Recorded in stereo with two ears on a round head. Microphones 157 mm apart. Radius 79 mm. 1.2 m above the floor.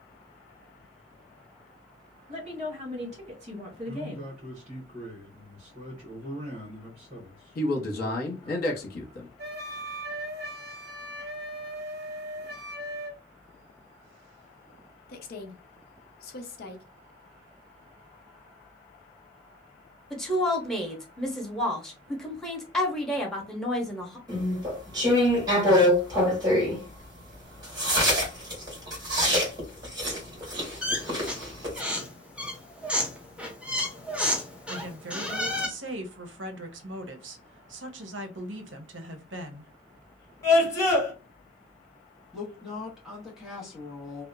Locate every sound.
2.3 s a woman speaking: 40° right (ahead or behind), 1.8 m
3.9 s a man speaking: 40° right (ahead or behind), 0.9 m
7.5 s a man speaking: 55° left (ahead or behind), 0.9 m
9.4 s a flute: 60° right (ahead or behind), 0.7 m
15.1 s a woman speaking: 60° left (ahead or behind), 0.7 m
20.1 s a woman speaking: 5° left (ahead or behind), 0.7 m
24.3 s chewing: 25° right (ahead or behind), 1.5 m
30.8 s a squeak: 5° right (ahead or behind), 0.5 m
34.7 s a woman speaking: 75° right (ahead or behind), 0.6 m
40.4 s a scream: 20° left (ahead or behind), 1.3 m
42.3 s a woman speaking: centre (ahead or behind), 0.9 m